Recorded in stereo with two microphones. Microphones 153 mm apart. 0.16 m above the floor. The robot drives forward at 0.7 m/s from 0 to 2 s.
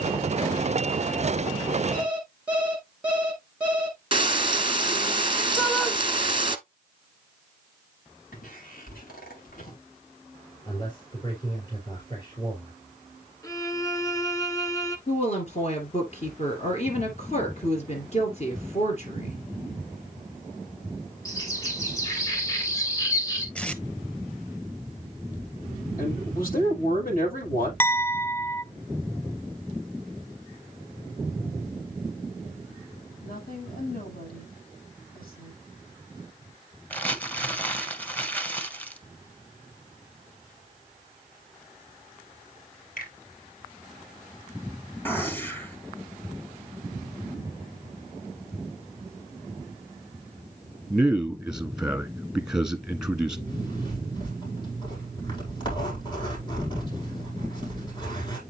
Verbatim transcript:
Unless the breaking out of a fresh war. Who will employ a bookkeeper or even a clerk who has been guilty of forgery? And was there a worm in every one? Nothing and nobody. New is emphatic because it introduced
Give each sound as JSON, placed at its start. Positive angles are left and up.
{"t": 1.9, "sound": "an alarm clock", "side_deg": -10, "distance_m": 3.5}
{"t": 4.1, "sound": "frying", "side_deg": -35, "distance_m": 0.8}
{"t": 5.6, "sound": "a shout", "side_deg": -5, "distance_m": 1.8}
{"t": 8.3, "sound": "footsteps", "side_deg": 65, "distance_m": 7.0}
{"t": 10.7, "sound": "a man speaking", "side_deg": 35, "distance_m": 4.0}
{"t": 13.4, "sound": "a violin", "side_deg": 20, "distance_m": 1.0}
{"t": 15.1, "sound": "a woman speaking", "side_deg": 45, "distance_m": 2.5}
{"t": 21.2, "sound": "a bird", "side_deg": 20, "distance_m": 4.5}
{"t": 23.6, "sound": "tape being pulled", "side_deg": 10, "distance_m": 0.8}
{"t": 26.0, "sound": "a man speaking", "side_deg": 70, "distance_m": 7.0}
{"t": 27.8, "sound": "a clink", "side_deg": 15, "distance_m": 0.7}
{"t": 33.2, "sound": "a woman speaking", "side_deg": 75, "distance_m": 6.5}
{"t": 36.9, "sound": "crumpling", "side_deg": 10, "distance_m": 1.3}
{"t": 43.0, "sound": "a finger snap", "side_deg": 75, "distance_m": 4.0}
{"t": 45.0, "sound": "a gunshot", "side_deg": 15, "distance_m": 1.6}
{"t": 50.9, "sound": "a man speaking", "side_deg": -5, "distance_m": 1.3}
{"t": 53.5, "sound": "a zipper", "side_deg": 30, "distance_m": 5.0}